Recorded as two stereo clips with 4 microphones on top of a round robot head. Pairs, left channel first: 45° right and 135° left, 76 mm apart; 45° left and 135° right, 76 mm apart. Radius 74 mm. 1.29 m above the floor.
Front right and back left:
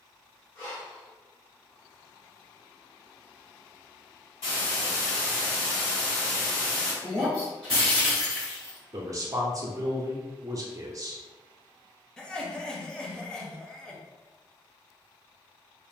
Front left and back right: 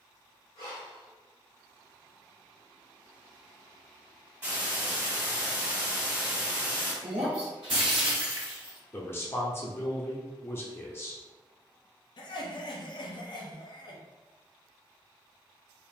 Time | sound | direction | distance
0.6 | breathing | 10° left | 0.8 m
4.4 | a hiss | 65° right | 1.7 m
7.0 | breaking glass | 130° right | 1.1 m
8.9 | a man speaking | 100° left | 0.6 m
12.2 | laughter | 30° left | 0.6 m